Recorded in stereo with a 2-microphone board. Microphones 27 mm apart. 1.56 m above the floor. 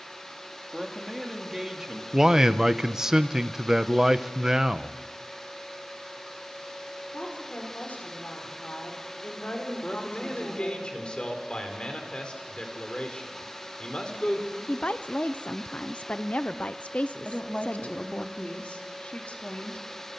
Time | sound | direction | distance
0.7 | a man speaking | 5° right (ahead or behind) | 3.5 m
2.1 | a man speaking | 20° right (ahead or behind) | 1.1 m
7.1 | a woman speaking | 70° left (ahead or behind) | 5.5 m
9.8 | a man speaking | 35° left (ahead or behind) | 4.5 m
14.7 | a woman speaking | 50° left (ahead or behind) | 0.7 m
17.2 | a woman speaking | 50° left (ahead or behind) | 3 m